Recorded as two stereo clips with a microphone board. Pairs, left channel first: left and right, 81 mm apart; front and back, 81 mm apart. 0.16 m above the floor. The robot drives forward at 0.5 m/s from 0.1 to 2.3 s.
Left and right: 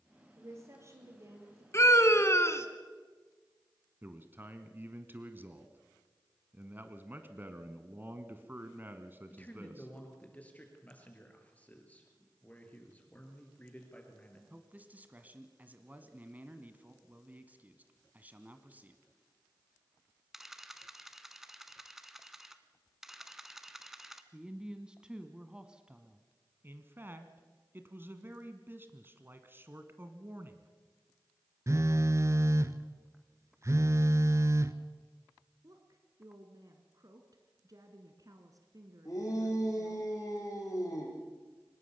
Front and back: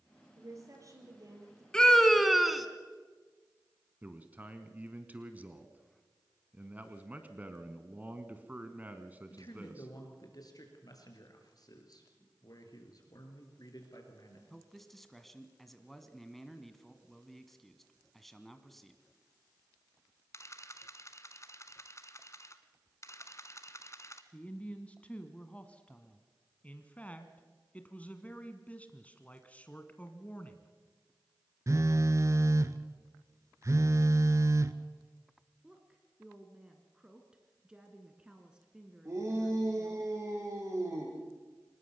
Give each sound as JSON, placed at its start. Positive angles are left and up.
{"t": 0.4, "sound": "a woman speaking", "azimuth_deg": -135, "distance_m": 4.0}
{"t": 1.7, "sound": "a scream", "azimuth_deg": 75, "distance_m": 1.4}
{"t": 4.0, "sound": "a man speaking", "azimuth_deg": -130, "distance_m": 1.3}
{"t": 9.3, "sound": "a man speaking", "azimuth_deg": 20, "distance_m": 3.5}
{"t": 14.5, "sound": "a man speaking", "azimuth_deg": -80, "distance_m": 1.4}
{"t": 20.3, "sound": "a camera shutter", "azimuth_deg": -5, "distance_m": 1.1}
{"t": 24.3, "sound": "a woman speaking", "azimuth_deg": -30, "distance_m": 1.1}
{"t": 26.6, "sound": "a man speaking", "azimuth_deg": -55, "distance_m": 1.4}
{"t": 31.7, "sound": "a phone buzzing", "azimuth_deg": -135, "distance_m": 0.8}
{"t": 35.6, "sound": "a woman speaking", "azimuth_deg": -105, "distance_m": 1.8}
{"t": 39.0, "sound": "a shout", "azimuth_deg": 135, "distance_m": 6.5}